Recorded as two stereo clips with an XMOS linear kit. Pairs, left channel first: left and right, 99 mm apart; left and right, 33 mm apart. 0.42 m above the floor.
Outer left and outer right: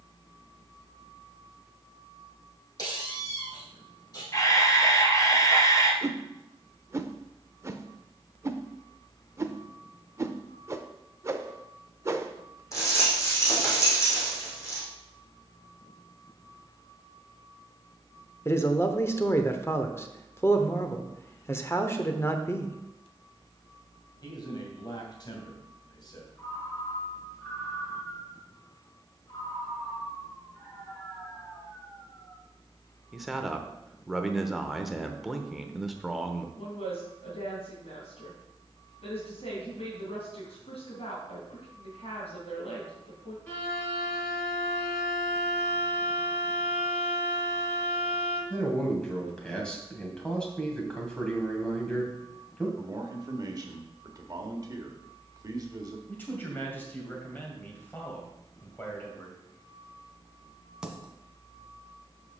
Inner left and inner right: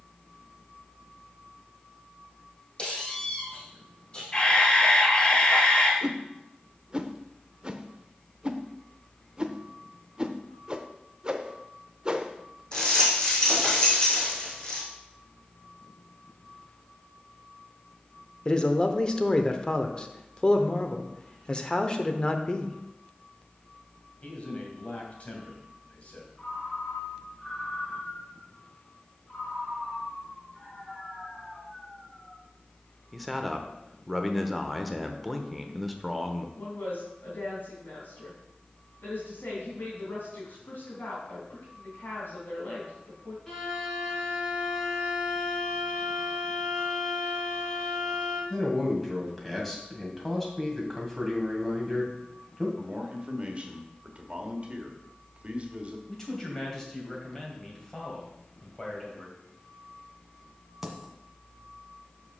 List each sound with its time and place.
2.8 s a squeak: 35° left (ahead or behind), 3.5 m
4.3 s a camera shutter: 30° left (ahead or behind), 1.3 m
6.0 s a whoosh: 25° right (ahead or behind), 0.6 m
12.7 s a rattle: 30° left (ahead or behind), 3.5 m
18.4 s a man speaking: 25° left (ahead or behind), 0.8 m
24.2 s a man speaking: 45° left (ahead or behind), 2 m
26.4 s a ringtone: 35° left (ahead or behind), 3.5 m
33.1 s a man speaking: centre (ahead or behind), 0.8 m
36.6 s a woman speaking: 75° left (ahead or behind), 3 m
43.5 s a violin: 15° left (ahead or behind), 3 m
48.5 s a man speaking: 10° left (ahead or behind), 2 m
52.8 s a man speaking: 40° right (ahead or behind), 1.2 m
56.1 s a man speaking: 15° left (ahead or behind), 2 m
60.8 s a dropped coin: 10° right (ahead or behind), 1.1 m